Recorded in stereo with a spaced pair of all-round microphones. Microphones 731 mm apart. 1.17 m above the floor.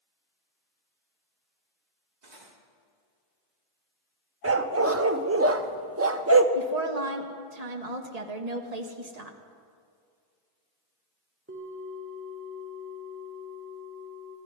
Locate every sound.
2.2 s cutlery clinking: 70° right (ahead or behind), 1.8 m
4.4 s a dog barking: 20° right (ahead or behind), 0.6 m
6.5 s a woman speaking: 60° right (ahead or behind), 1.3 m
11.5 s a bell: 15° right (ahead or behind), 1.7 m